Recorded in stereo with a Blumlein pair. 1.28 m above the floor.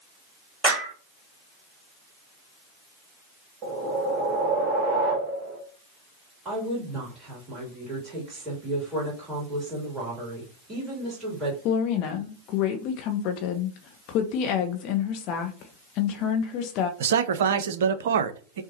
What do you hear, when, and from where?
0.6 s a clap: 15° right, 3 m
3.6 s a whoosh: 30° right, 2 m
6.5 s a woman speaking: 15° right, 2.5 m
11.7 s a woman speaking: 40° left, 0.9 m
17.0 s a man speaking: 60° right, 0.5 m